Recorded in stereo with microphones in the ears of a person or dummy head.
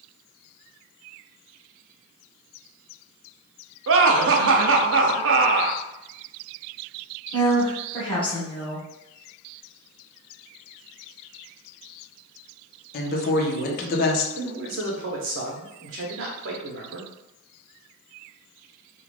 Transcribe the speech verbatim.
Well, perhaps I know. And before you went to the basket? The words of the poet's song, which I did not quite remember.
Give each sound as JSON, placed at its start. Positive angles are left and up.
{"t": 3.9, "sound": "laughter", "side_deg": -70, "distance_m": 0.6}
{"t": 7.3, "sound": "a woman speaking", "side_deg": 20, "distance_m": 1.3}
{"t": 12.9, "sound": "a woman speaking", "side_deg": 55, "distance_m": 0.9}
{"t": 14.3, "sound": "a man speaking", "side_deg": -70, "distance_m": 0.9}